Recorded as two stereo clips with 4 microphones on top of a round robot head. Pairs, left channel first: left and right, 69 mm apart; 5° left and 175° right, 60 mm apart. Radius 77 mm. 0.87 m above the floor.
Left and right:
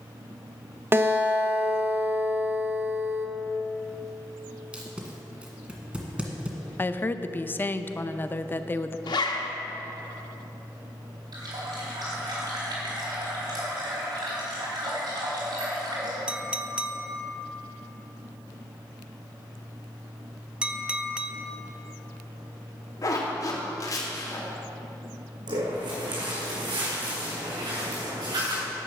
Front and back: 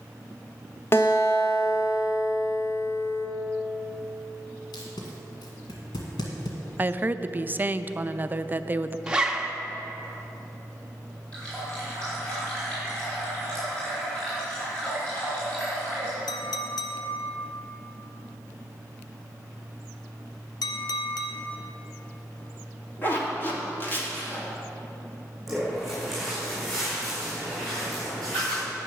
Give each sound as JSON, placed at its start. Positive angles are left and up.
{"t": 0.9, "sound": "a guitar", "azimuth_deg": -35, "distance_m": 1.4}
{"t": 4.7, "sound": "tape being pulled", "azimuth_deg": -15, "distance_m": 1.5}
{"t": 6.8, "sound": "a woman speaking", "azimuth_deg": 140, "distance_m": 0.5}
{"t": 9.1, "sound": "a zipper", "azimuth_deg": 110, "distance_m": 0.8}
{"t": 11.3, "sound": "a running tap", "azimuth_deg": -70, "distance_m": 4.0}
{"t": 16.3, "sound": "a clink", "azimuth_deg": -15, "distance_m": 0.6}
{"t": 23.0, "sound": "a zipper", "azimuth_deg": 60, "distance_m": 2.5}
{"t": 25.5, "sound": "footsteps", "azimuth_deg": -85, "distance_m": 4.0}